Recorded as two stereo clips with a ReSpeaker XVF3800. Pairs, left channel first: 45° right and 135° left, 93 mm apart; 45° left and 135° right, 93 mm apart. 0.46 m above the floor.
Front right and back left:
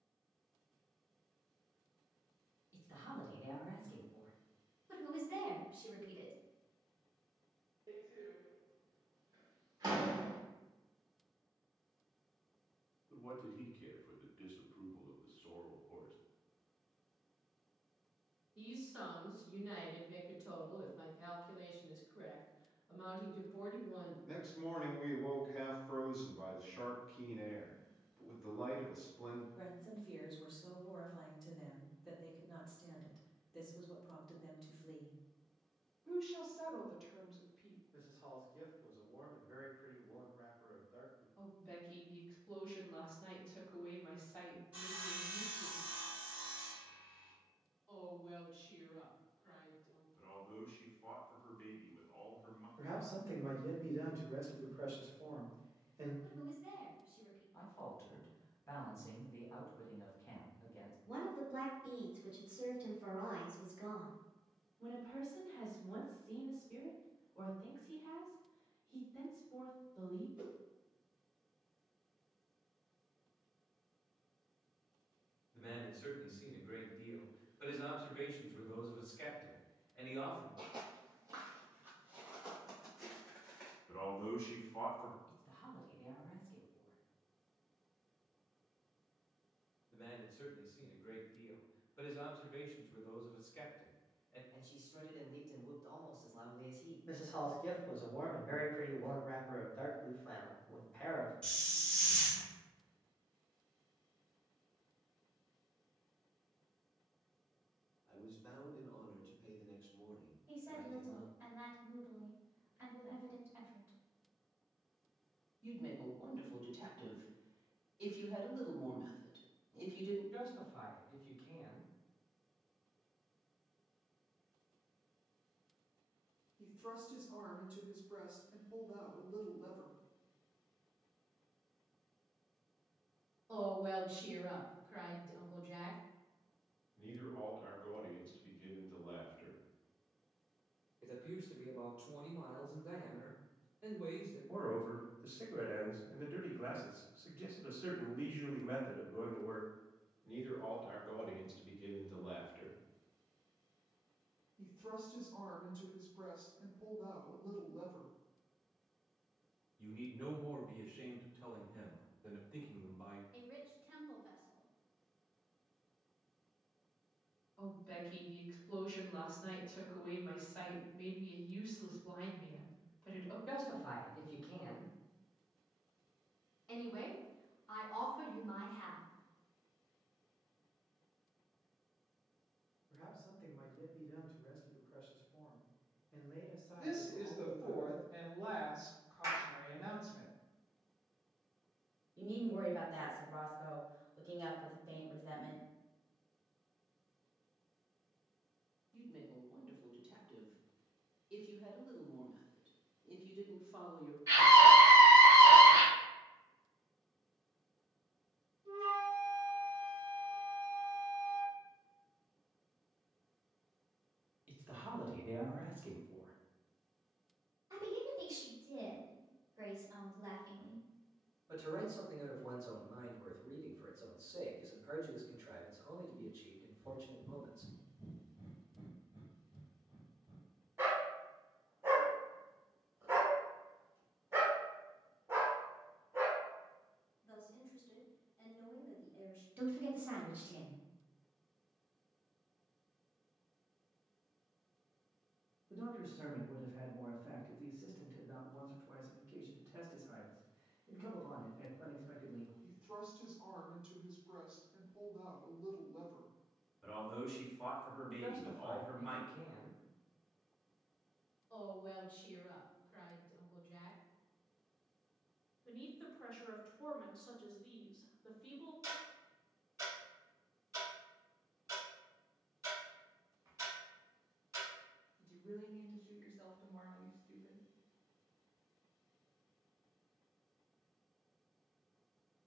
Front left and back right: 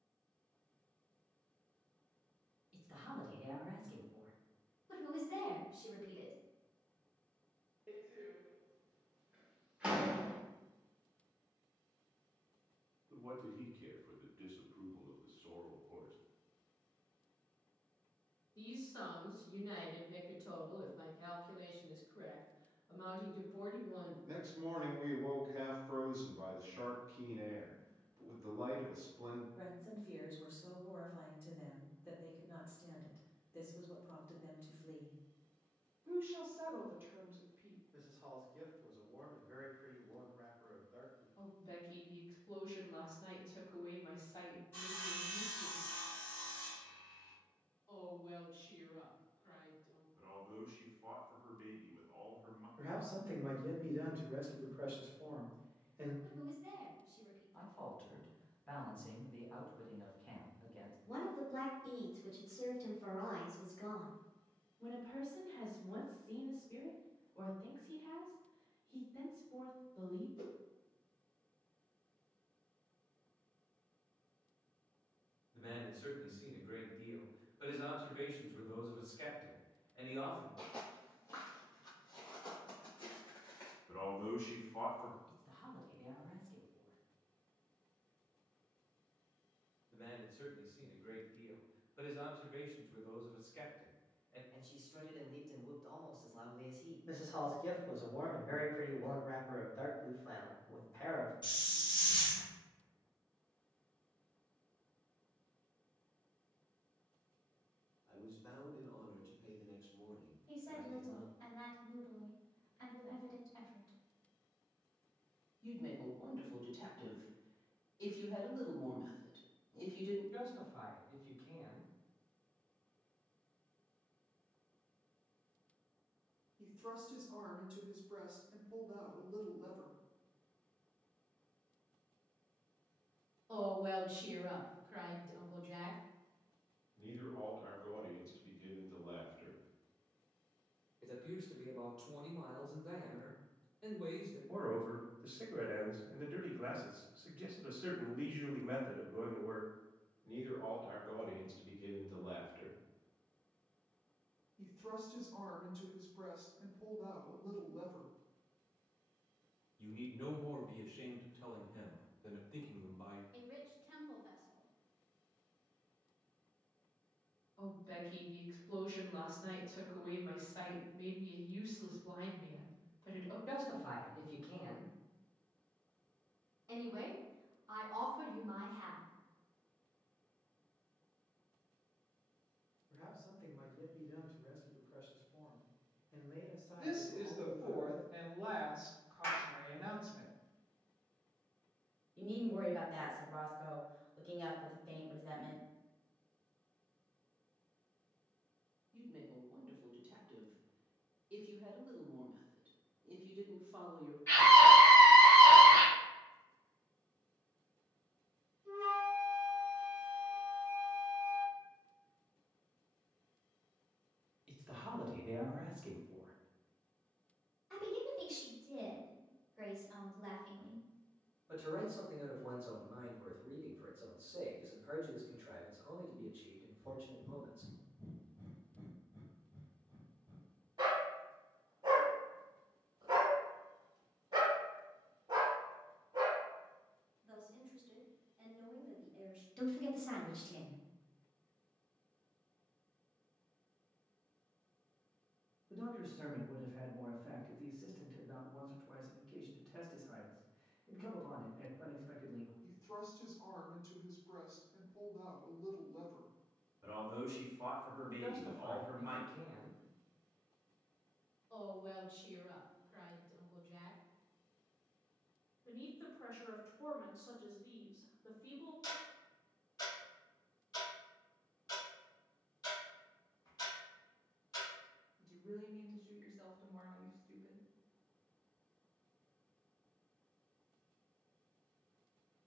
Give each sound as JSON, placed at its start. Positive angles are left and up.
{"t": 2.7, "sound": "a woman speaking", "azimuth_deg": 150, "distance_m": 1.0}
{"t": 4.9, "sound": "a woman speaking", "azimuth_deg": 65, "distance_m": 1.4}
{"t": 7.9, "sound": "a door slam", "azimuth_deg": 155, "distance_m": 0.6}
{"t": 13.1, "sound": "a man speaking", "azimuth_deg": -105, "distance_m": 0.9}
{"t": 18.6, "sound": "a woman speaking", "azimuth_deg": 50, "distance_m": 2.0}
{"t": 24.2, "sound": "a man speaking", "azimuth_deg": -135, "distance_m": 1.1}
{"t": 29.6, "sound": "a woman speaking", "azimuth_deg": 45, "distance_m": 0.9}
{"t": 36.1, "sound": "a woman speaking", "azimuth_deg": -140, "distance_m": 0.7}
{"t": 37.9, "sound": "a man speaking", "azimuth_deg": 150, "distance_m": 1.0}
{"t": 41.4, "sound": "a woman speaking", "azimuth_deg": 30, "distance_m": 1.6}
{"t": 44.7, "sound": "sawing", "azimuth_deg": 85, "distance_m": 1.2}
{"t": 47.9, "sound": "a woman speaking", "azimuth_deg": 25, "distance_m": 1.6}
{"t": 50.2, "sound": "a man speaking", "azimuth_deg": -90, "distance_m": 1.1}
{"t": 52.8, "sound": "a man speaking", "azimuth_deg": 170, "distance_m": 1.0}
{"t": 56.2, "sound": "a woman speaking", "azimuth_deg": -160, "distance_m": 1.2}
{"t": 57.5, "sound": "a man speaking", "azimuth_deg": -20, "distance_m": 0.9}
{"t": 61.0, "sound": "a woman speaking", "azimuth_deg": 70, "distance_m": 1.4}
{"t": 64.8, "sound": "a woman speaking", "azimuth_deg": 40, "distance_m": 1.2}
{"t": 70.4, "sound": "a whoosh", "azimuth_deg": 65, "distance_m": 1.3}
{"t": 75.5, "sound": "a man speaking", "azimuth_deg": 30, "distance_m": 1.6}
{"t": 80.6, "sound": "footsteps", "azimuth_deg": 125, "distance_m": 0.8}
{"t": 83.9, "sound": "a man speaking", "azimuth_deg": 0, "distance_m": 1.0}
{"t": 85.3, "sound": "a woman speaking", "azimuth_deg": -30, "distance_m": 1.1}
{"t": 89.9, "sound": "a man speaking", "azimuth_deg": 10, "distance_m": 1.4}
{"t": 94.5, "sound": "a man speaking", "azimuth_deg": 130, "distance_m": 1.0}
{"t": 97.1, "sound": "a man speaking", "azimuth_deg": 15, "distance_m": 1.0}
{"t": 101.4, "sound": "a hiss", "azimuth_deg": 35, "distance_m": 0.7}
{"t": 108.0, "sound": "a man speaking", "azimuth_deg": 20, "distance_m": 1.5}
{"t": 110.5, "sound": "a woman speaking", "azimuth_deg": 75, "distance_m": 1.8}
{"t": 115.6, "sound": "a woman speaking", "azimuth_deg": 60, "distance_m": 1.8}
{"t": 120.3, "sound": "a man speaking", "azimuth_deg": 30, "distance_m": 1.7}
{"t": 126.6, "sound": "a woman speaking", "azimuth_deg": 180, "distance_m": 0.7}
{"t": 133.5, "sound": "a woman speaking", "azimuth_deg": 160, "distance_m": 1.3}
{"t": 136.9, "sound": "a man speaking", "azimuth_deg": 25, "distance_m": 1.5}
{"t": 141.0, "sound": "a man speaking", "azimuth_deg": 115, "distance_m": 1.4}
{"t": 144.5, "sound": "a man speaking", "azimuth_deg": 170, "distance_m": 0.8}
{"t": 150.2, "sound": "a man speaking", "azimuth_deg": 50, "distance_m": 1.1}
{"t": 154.6, "sound": "a woman speaking", "azimuth_deg": 130, "distance_m": 0.9}
{"t": 159.8, "sound": "a man speaking", "azimuth_deg": 80, "distance_m": 1.5}
{"t": 163.3, "sound": "a woman speaking", "azimuth_deg": -175, "distance_m": 1.1}
{"t": 167.6, "sound": "a woman speaking", "azimuth_deg": 30, "distance_m": 1.4}
{"t": 173.5, "sound": "a man speaking", "azimuth_deg": 30, "distance_m": 0.8}
{"t": 176.7, "sound": "a woman speaking", "azimuth_deg": -125, "distance_m": 1.1}
{"t": 182.9, "sound": "a man speaking", "azimuth_deg": 25, "distance_m": 1.0}
{"t": 186.8, "sound": "a woman speaking", "azimuth_deg": 160, "distance_m": 1.1}
{"t": 189.2, "sound": "a clap", "azimuth_deg": 100, "distance_m": 1.0}
{"t": 192.2, "sound": "a woman speaking", "azimuth_deg": 105, "distance_m": 1.6}
{"t": 198.9, "sound": "a woman speaking", "azimuth_deg": -170, "distance_m": 0.7}
{"t": 204.3, "sound": "a scream", "azimuth_deg": 95, "distance_m": 1.6}
{"t": 208.7, "sound": "a flute", "azimuth_deg": 155, "distance_m": 0.9}
{"t": 214.5, "sound": "a woman speaking", "azimuth_deg": 165, "distance_m": 0.7}
{"t": 217.7, "sound": "a woman speaking", "azimuth_deg": 135, "distance_m": 1.3}
{"t": 221.5, "sound": "a man speaking", "azimuth_deg": 170, "distance_m": 1.2}
{"t": 226.8, "sound": "breathing", "azimuth_deg": 75, "distance_m": 1.7}
{"t": 230.8, "sound": "a dog barking", "azimuth_deg": -165, "distance_m": 0.7}
{"t": 237.2, "sound": "a woman speaking", "azimuth_deg": -75, "distance_m": 0.9}
{"t": 239.6, "sound": "a woman speaking", "azimuth_deg": 115, "distance_m": 0.7}
{"t": 245.7, "sound": "a man speaking", "azimuth_deg": 125, "distance_m": 0.7}
{"t": 252.6, "sound": "a woman speaking", "azimuth_deg": 60, "distance_m": 0.9}
{"t": 256.8, "sound": "a man speaking", "azimuth_deg": -140, "distance_m": 1.0}
{"t": 258.2, "sound": "a man speaking", "azimuth_deg": 135, "distance_m": 1.2}
{"t": 261.5, "sound": "a woman speaking", "azimuth_deg": 0, "distance_m": 0.9}
{"t": 265.6, "sound": "a woman speaking", "azimuth_deg": 30, "distance_m": 0.8}
{"t": 268.8, "sound": "ticking", "azimuth_deg": 85, "distance_m": 0.8}
{"t": 275.2, "sound": "a woman speaking", "azimuth_deg": 135, "distance_m": 1.0}